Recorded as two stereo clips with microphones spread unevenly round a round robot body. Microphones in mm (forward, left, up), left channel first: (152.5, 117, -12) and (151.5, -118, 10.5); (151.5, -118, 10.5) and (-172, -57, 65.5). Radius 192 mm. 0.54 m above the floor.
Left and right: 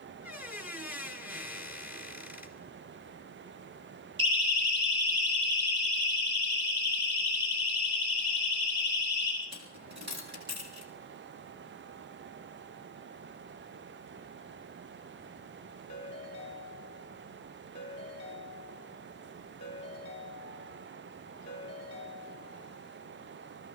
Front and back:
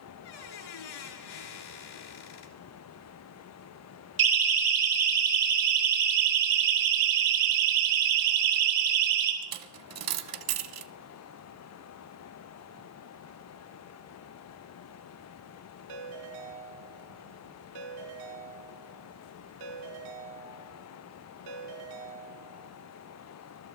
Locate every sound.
0.2 s a squeak: 10° right, 1.8 m
4.2 s a siren: 145° right, 5 m; by 9.3 s 165° left, 4.5 m
9.4 s a dropped coin: 150° right, 1.1 m
15.9 s a ringtone: 165° left, 2.5 m